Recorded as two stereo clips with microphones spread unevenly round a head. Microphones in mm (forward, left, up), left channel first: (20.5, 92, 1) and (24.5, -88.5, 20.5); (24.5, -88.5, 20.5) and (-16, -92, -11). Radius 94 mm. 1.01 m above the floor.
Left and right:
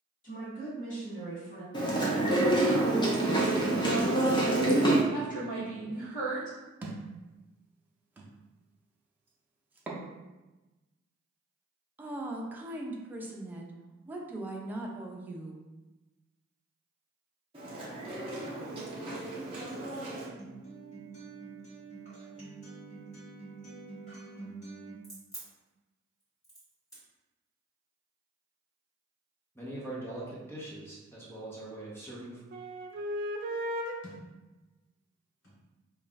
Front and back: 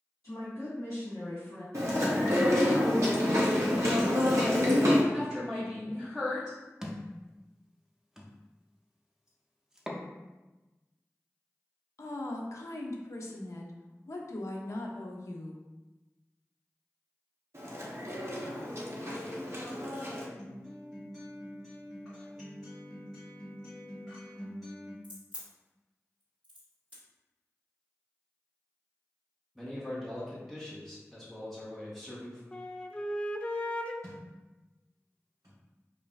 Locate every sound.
0.2 s a woman speaking: 50° left, 1.6 m
1.7 s chewing: 160° left, 0.6 m
5.1 s a woman speaking: 135° left, 1.2 m
6.8 s a thud: 25° right, 0.6 m
12.0 s a woman speaking: 5° right, 0.7 m
17.5 s chewing: 150° right, 1.0 m
20.4 s a guitar: 130° left, 1.1 m
25.0 s a crack: 160° left, 1.6 m
29.6 s a man speaking: 155° left, 1.0 m
32.5 s a flute: 50° right, 0.6 m
34.0 s a thud: 125° left, 1.3 m